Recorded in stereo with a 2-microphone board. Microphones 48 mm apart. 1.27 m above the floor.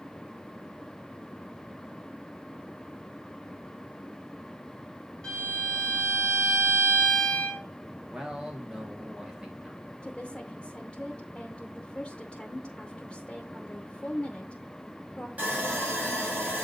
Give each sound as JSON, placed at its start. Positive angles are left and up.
{"t": 5.2, "sound": "a violin", "side_deg": 15, "distance_m": 3.0}
{"t": 8.1, "sound": "a man speaking", "side_deg": -10, "distance_m": 1.7}
{"t": 10.0, "sound": "a woman speaking", "side_deg": 20, "distance_m": 0.6}
{"t": 15.4, "sound": "sawing", "side_deg": -30, "distance_m": 5.5}